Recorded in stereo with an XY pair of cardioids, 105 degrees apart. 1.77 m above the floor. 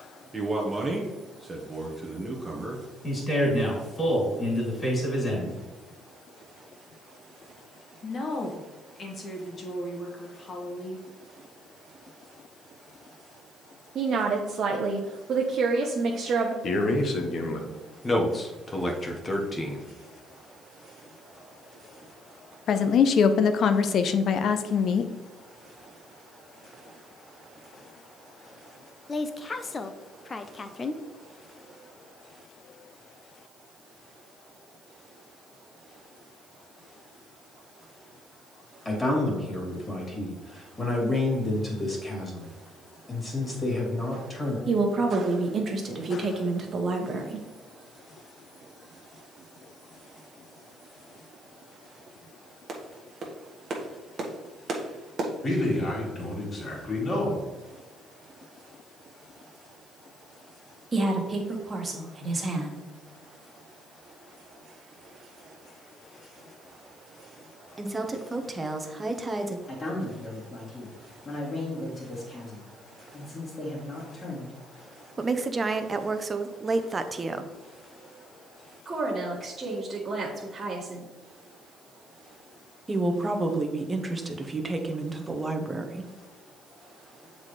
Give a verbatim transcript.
You want money? Said Borg to the newcomer. He stared now full into the face of his enemy. No, answered the jewelry worker hollowly. He nodded slightly, with a curious mixture of... Hear me, said Gimlet. Notes to Lecture thirteen. Presently, she opened the conversation by asking me, Lay's castle, cried Catherine. I found them here, replied he, when I reined into this chasm. And since they have not turned... He will probably be interested if you take him into the library. Really, I don't exactly know. He had a paper parcel in his hand. In Celtic folk tales, high tides and... I found them here, replied he, when I reined into this chasm. And since they have not turned... What makes the giant at work so late, thought Tio. Coronel exchanged a glance with Hyacinth. He will probably be interested if you take him into the library.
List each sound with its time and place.
0.3 s a man speaking: 20° right, 1.1 m
3.0 s a man speaking: 25° left, 3 m
8.0 s a woman speaking: 40° left, 1.7 m
13.9 s a woman speaking: 55° right, 0.8 m
16.6 s a man speaking: 55° left, 1.1 m
18.0 s a man speaking: 30° left, 1.2 m
22.7 s a woman speaking: 60° left, 0.6 m
29.1 s a woman speaking: 30° left, 0.7 m
38.9 s a man speaking: 20° left, 2.5 m
44.7 s a woman speaking: 40° right, 1.4 m
52.7 s a clap: 45° right, 1.4 m
55.4 s a man speaking: 35° left, 2.5 m
60.9 s a woman speaking: 25° right, 1.6 m
67.8 s a woman speaking: 15° right, 0.9 m
69.7 s a man speaking: 30° left, 2.5 m
75.2 s a woman speaking: 25° right, 0.6 m
78.8 s a woman speaking: 25° right, 1.7 m
82.9 s a woman speaking: 15° right, 1.0 m